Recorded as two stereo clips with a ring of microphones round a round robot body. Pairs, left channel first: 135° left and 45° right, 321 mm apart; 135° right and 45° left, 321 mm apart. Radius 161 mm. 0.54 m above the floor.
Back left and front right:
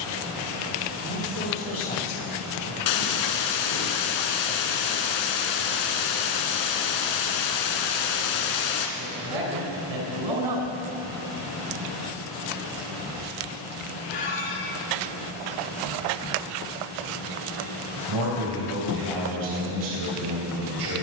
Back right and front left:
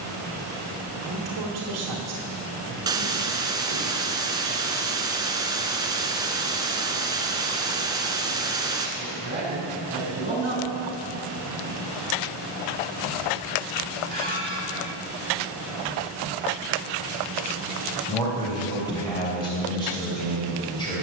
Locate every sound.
1.0 s a woman speaking: 75° left, 2.5 m
2.9 s a hiss: 125° left, 1.9 m
9.0 s a man speaking: 25° right, 4.5 m
14.1 s a squeak: 155° left, 7.5 m
18.1 s a man speaking: 60° right, 3.5 m